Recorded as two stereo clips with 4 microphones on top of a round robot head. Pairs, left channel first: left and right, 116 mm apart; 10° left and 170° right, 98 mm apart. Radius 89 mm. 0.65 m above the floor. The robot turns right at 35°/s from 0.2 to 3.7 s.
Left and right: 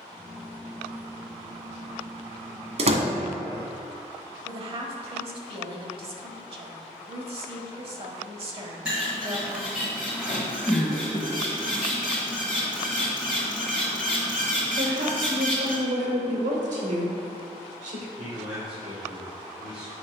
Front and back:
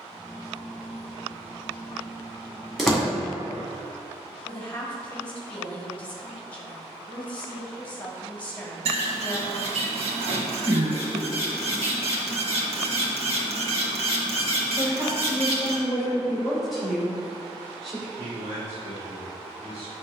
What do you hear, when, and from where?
2.8 s a door slam: 80° right, 1.3 m; by 3.1 s 70° right, 1.3 m
4.5 s a woman speaking: 60° right, 1.5 m
8.8 s a bird: 175° right, 1.4 m
14.8 s a woman speaking: 80° right, 2 m
18.2 s a man speaking: 115° right, 2.5 m